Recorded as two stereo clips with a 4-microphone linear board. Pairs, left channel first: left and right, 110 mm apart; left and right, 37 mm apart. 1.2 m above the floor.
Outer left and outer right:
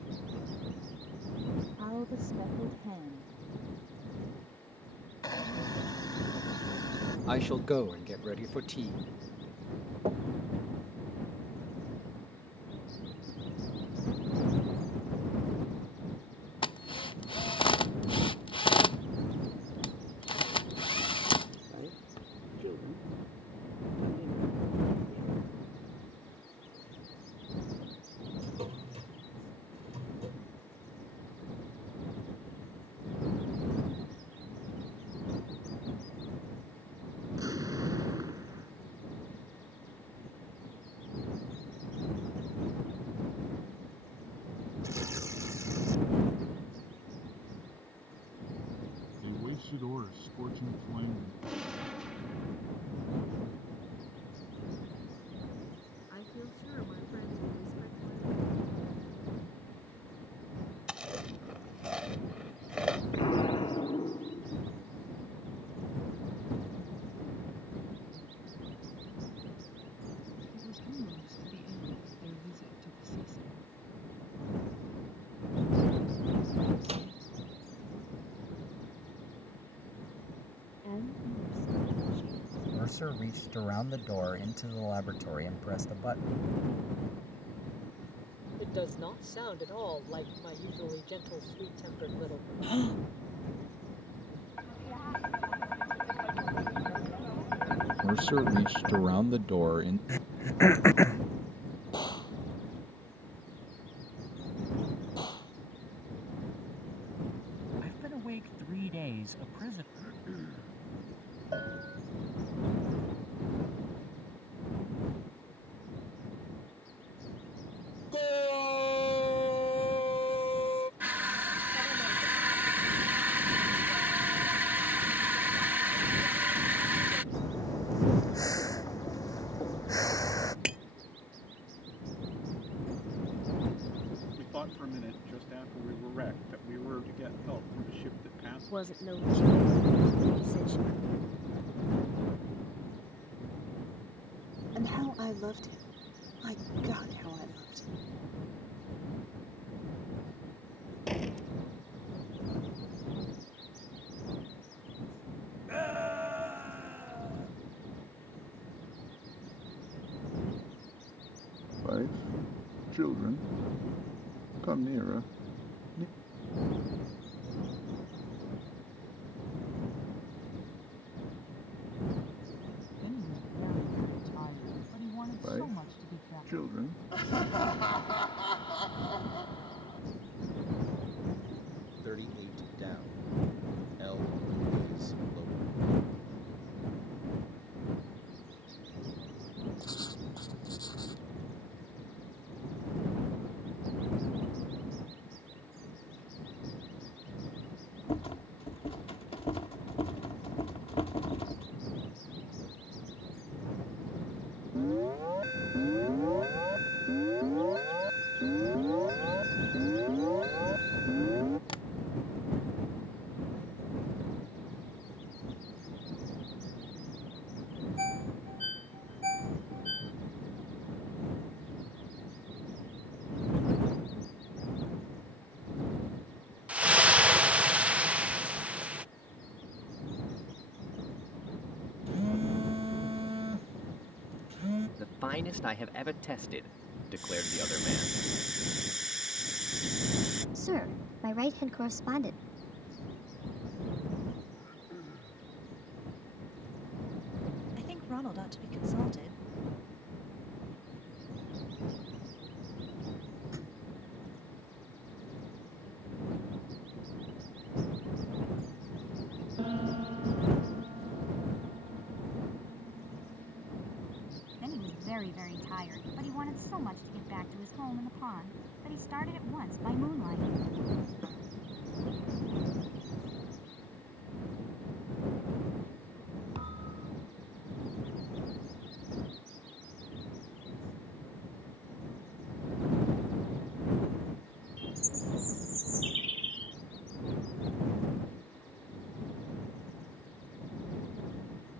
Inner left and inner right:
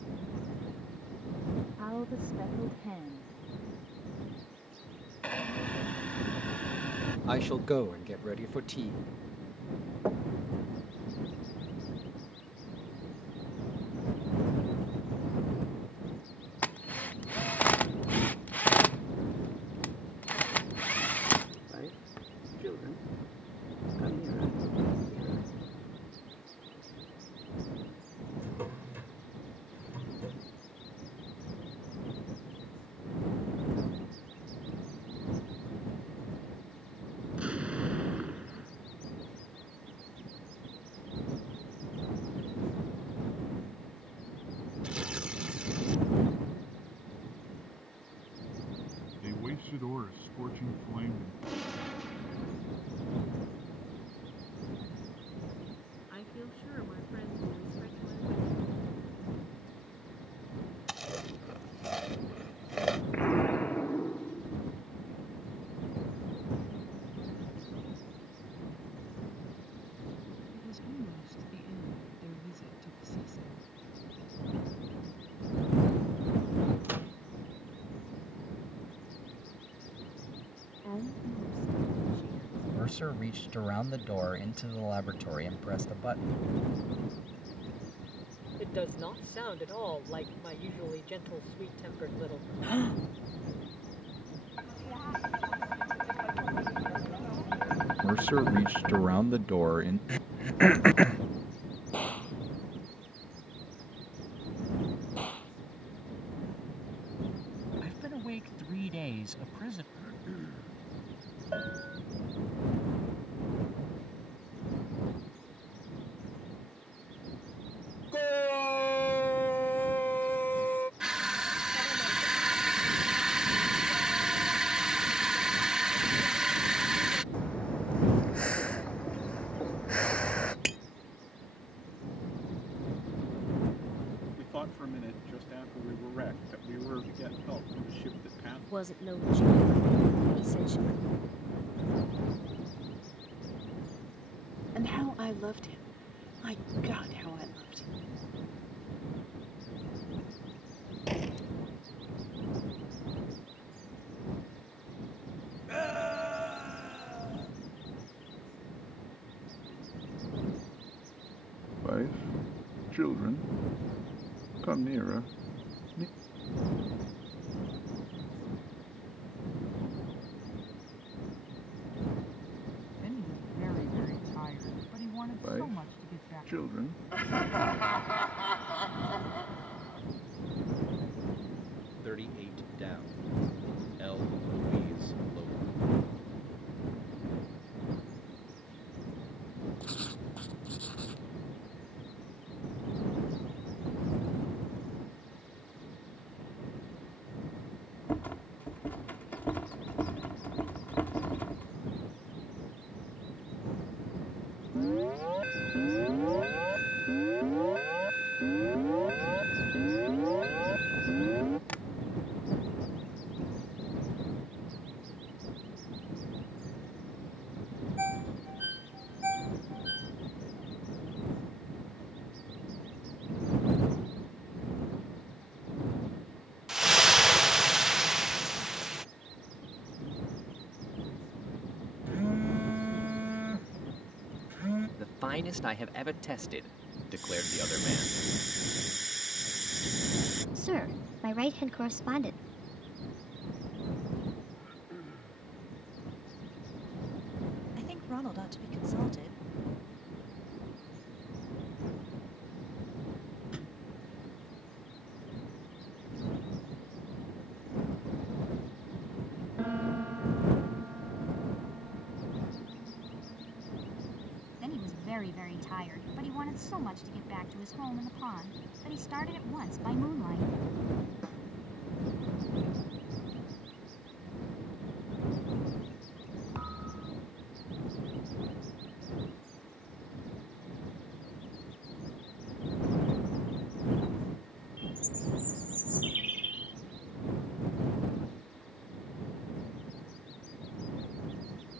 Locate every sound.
1.8 s a woman speaking: 45° right (ahead or behind)
5.2 s a blender: 35° left (ahead or behind)
7.3 s a man speaking: centre (ahead or behind)
10.1 s knocking: 65° right (ahead or behind)
16.6 s a drill: 50° left (ahead or behind)
21.7 s a man speaking: 80° right
28.4 s a drawer: 70° right (ahead or behind)
37.3 s an explosion: 35° right (ahead or behind)
44.8 s tearing paper: 30° right (ahead or behind)
49.2 s a man speaking: 50° right (ahead or behind)
51.4 s a gunshot: 5° right (ahead or behind)
56.1 s a woman speaking: 30° left (ahead or behind)
60.9 s chewing: 10° right (ahead or behind)
63.1 s an explosion: 50° left (ahead or behind)
70.5 s a woman speaking: 5° right (ahead or behind)
76.8 s a microwave: 70° right (ahead or behind)
80.8 s a woman speaking: 75° left (ahead or behind)
82.7 s a man speaking: 30° left (ahead or behind)
88.6 s a woman speaking: 40° left (ahead or behind)
92.6 s a gasp: 65° left (ahead or behind)
94.6 s tapping: 15° left (ahead or behind)
98.0 s a man speaking: 55° right (ahead or behind)
100.1 s throat clearing: 25° left (ahead or behind)
101.9 s a gunshot: 40° left (ahead or behind)
107.8 s a man speaking: 20° right (ahead or behind)
109.9 s throat clearing: centre (ahead or behind)
111.5 s a bell: 35° right (ahead or behind)
118.1 s a shout: 60° left (ahead or behind)
121.0 s crushing: 20° right (ahead or behind)
127.3 s breathing: 30° left (ahead or behind)
130.7 s breaking glass: 10° right (ahead or behind)
134.4 s a man speaking: 10° right (ahead or behind)
138.7 s a woman speaking: 10° left (ahead or behind)
144.8 s a woman speaking: 35° right (ahead or behind)
151.1 s a door slam: 5° left (ahead or behind)
155.7 s a shout: 20° right (ahead or behind)
161.8 s a man speaking: 45° right (ahead or behind)
173.0 s a woman speaking: 45° left (ahead or behind)
175.4 s a man speaking: 30° right (ahead or behind)
177.1 s laughter: 50° left (ahead or behind)
182.0 s a man speaking: 35° right (ahead or behind)
189.8 s writing: 35° left (ahead or behind)
198.1 s a rattle: 60° left (ahead or behind)
204.8 s an alarm: 35° right (ahead or behind)
211.7 s tapping: 50° left (ahead or behind)
218.0 s a ringtone: 75° right (ahead or behind)
226.7 s a splash: 10° right (ahead or behind)
232.1 s a phone buzzing: 65° right (ahead or behind)
235.0 s a man speaking: 15° left (ahead or behind)
237.2 s a hiss: 5° right (ahead or behind)
240.6 s a woman speaking: 30° right (ahead or behind)
244.6 s throat clearing: 30° left (ahead or behind)
247.8 s a woman speaking: 5° right (ahead or behind)
253.5 s a thud: 30° right (ahead or behind)
259.6 s a piano: 60° right (ahead or behind)
264.6 s a woman speaking: 20° right (ahead or behind)
271.2 s a snare drum: 20° right (ahead or behind)
276.6 s a thud: 60° right (ahead or behind)
284.8 s a bird: 60° right (ahead or behind)